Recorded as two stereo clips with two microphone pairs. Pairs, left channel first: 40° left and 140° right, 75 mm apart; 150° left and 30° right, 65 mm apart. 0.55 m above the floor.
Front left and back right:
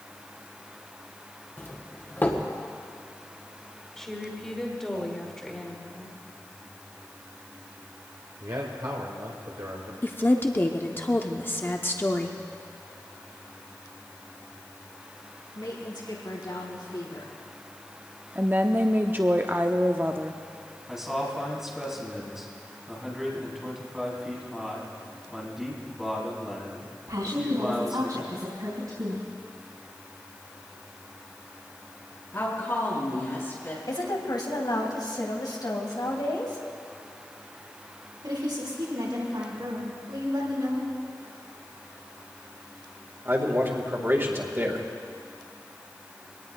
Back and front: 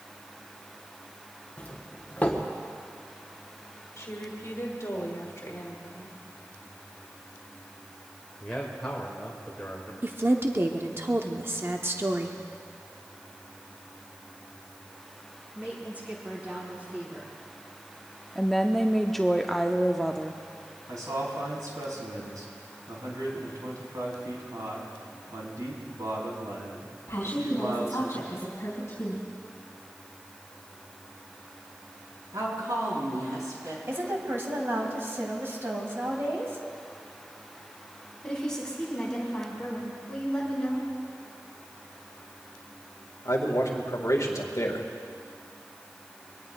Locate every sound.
1.6 s a doorbell: 90° left, 1.6 m
4.0 s a woman speaking: 125° left, 2 m
8.4 s a man speaking: 130° right, 1.9 m
10.0 s a woman speaking: straight ahead, 0.9 m
15.6 s a woman speaking: 35° left, 4.5 m
18.4 s a woman speaking: 135° right, 0.7 m
20.9 s a man speaking: 55° right, 4 m
27.1 s a woman speaking: 165° right, 4 m
32.3 s a woman speaking: 10° right, 5.5 m
33.9 s a woman speaking: 20° left, 3 m
38.2 s a woman speaking: 135° right, 4.5 m
43.2 s a man speaking: 170° left, 2 m